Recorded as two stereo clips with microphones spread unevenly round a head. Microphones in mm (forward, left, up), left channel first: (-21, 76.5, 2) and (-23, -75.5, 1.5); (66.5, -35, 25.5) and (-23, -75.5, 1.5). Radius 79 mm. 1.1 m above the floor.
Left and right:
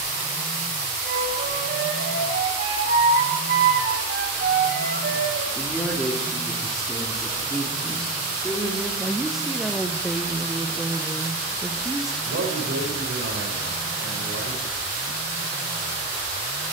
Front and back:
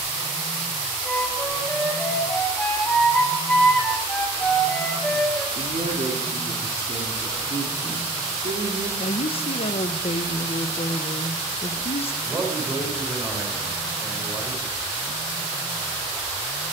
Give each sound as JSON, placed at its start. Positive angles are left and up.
{"t": 1.1, "sound": "a flute", "azimuth_deg": -60, "distance_m": 4.5}
{"t": 5.5, "sound": "a man speaking", "azimuth_deg": 175, "distance_m": 2.5}
{"t": 9.0, "sound": "a woman speaking", "azimuth_deg": 0, "distance_m": 0.9}
{"t": 12.2, "sound": "a man speaking", "azimuth_deg": -95, "distance_m": 6.0}